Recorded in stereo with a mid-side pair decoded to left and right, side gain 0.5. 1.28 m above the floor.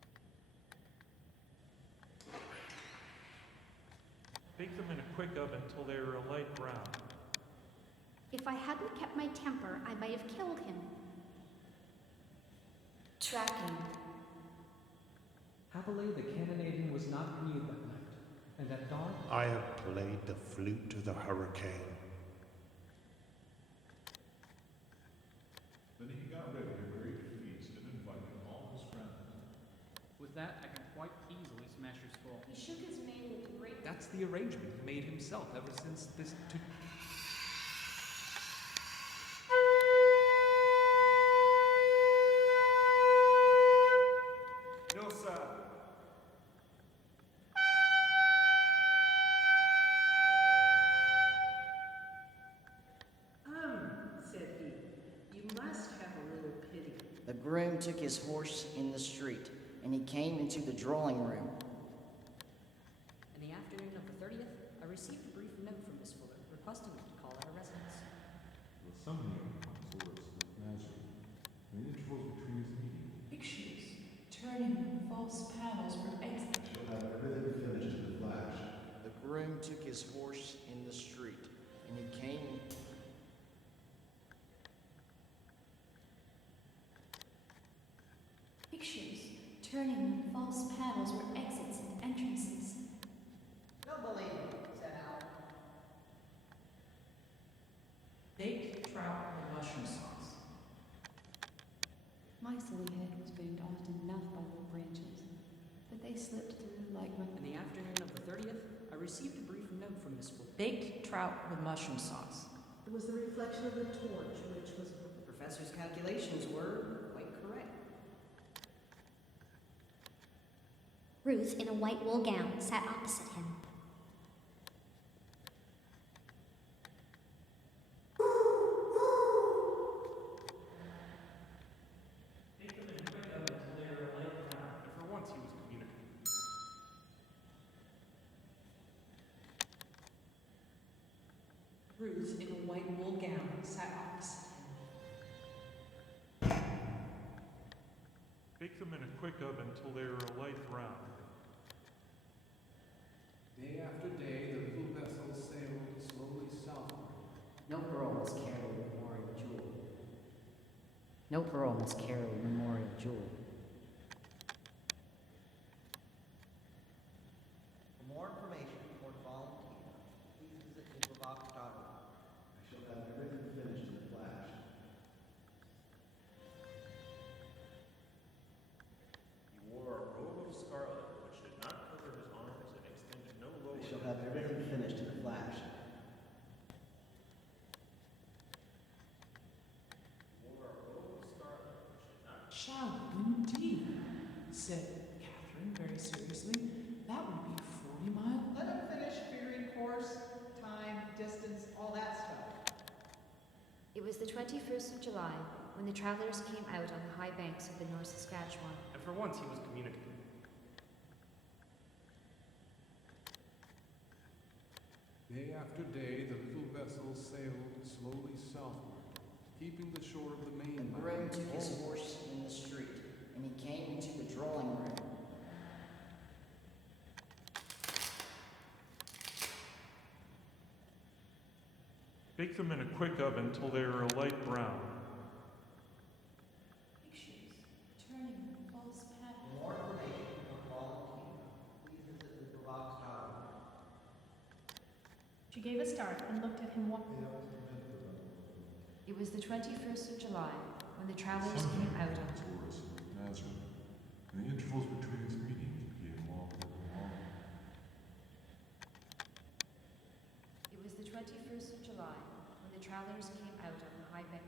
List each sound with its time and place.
2.2 s a squeak: 35° left, 1.0 m
4.6 s a man speaking: 55° right, 0.5 m
8.3 s a woman speaking: 45° right, 0.6 m
13.2 s a woman speaking: 35° right, 0.9 m
15.7 s a man speaking: 60° left, 0.5 m
19.3 s a man speaking: 35° right, 0.5 m
26.0 s a man speaking: 35° left, 1.5 m
30.2 s a man speaking: 10° right, 0.5 m
32.5 s a woman speaking: 15° left, 2 m
33.8 s a man speaking: 40° left, 0.7 m
36.7 s cutlery clinking: 15° right, 1.2 m
39.5 s a flute: 60° left, 0.6 m
44.9 s a man speaking: 10° left, 1.1 m
47.5 s a trumpet: 15° right, 1.0 m
53.5 s a woman speaking: 15° right, 2 m
57.3 s a man speaking: 10° right, 0.5 m
63.3 s a man speaking: 65° left, 0.7 m
68.8 s a man speaking: 45° left, 0.7 m
73.3 s a woman speaking: straight ahead, 2.5 m
76.5 s a man speaking: 70° left, 2.5 m
79.0 s a man speaking: 45° right, 0.5 m
82.7 s a crack: 45° left, 2 m
88.7 s a woman speaking: 15° left, 1.5 m
93.8 s a man speaking: 65° left, 2.0 m
98.4 s a woman speaking: 65° left, 1.4 m
102.4 s a woman speaking: 10° left, 1.0 m
107.4 s a man speaking: 5° right, 0.9 m
110.6 s a woman speaking: 25° right, 0.6 m
112.9 s a woman speaking: 25° right, 1.6 m
115.2 s a man speaking: 45° left, 1.2 m
121.2 s a woman speaking: 5° right, 0.6 m
128.2 s a bird: 45° left, 1.7 m
132.6 s a man speaking: 70° left, 2.5 m
134.8 s a man speaking: 45° left, 1.0 m
136.2 s a bell: 5° right, 1.2 m
142.0 s a woman speaking: 5° right, 1.9 m
146.4 s a door slam: 40° left, 0.6 m
148.6 s a man speaking: 20° right, 0.7 m
153.6 s a man speaking: 20° left, 1.8 m
157.7 s a man speaking: 20° left, 1.8 m
161.3 s a man speaking: 20° left, 0.6 m
168.0 s a man speaking: 20° right, 1.2 m
172.5 s a man speaking: 55° left, 2 m
179.5 s a man speaking: 30° left, 1.3 m
183.7 s a man speaking: 20° left, 1.4 m
190.3 s a man speaking: 45° left, 2.0 m
192.5 s a woman speaking: 60° left, 0.9 m
198.5 s a woman speaking: 65° left, 1.3 m
203.9 s a woman speaking: 45° right, 0.6 m
208.9 s a man speaking: 35° right, 0.8 m
215.3 s a man speaking: 20° left, 0.9 m
220.8 s a man speaking: 25° left, 1.4 m
227.5 s crushing: 20° right, 0.7 m
232.4 s a man speaking: 25° left, 0.6 m
237.0 s a woman speaking: 10° right, 1.9 m
239.4 s a man speaking: 60° left, 1.8 m
245.5 s a woman speaking: 25° right, 1.1 m
247.1 s a man speaking: 55° left, 1.7 m
249.1 s a woman speaking: 55° right, 0.8 m
251.3 s a man speaking: 20° right, 1.5 m
260.7 s a woman speaking: 35° right, 1.0 m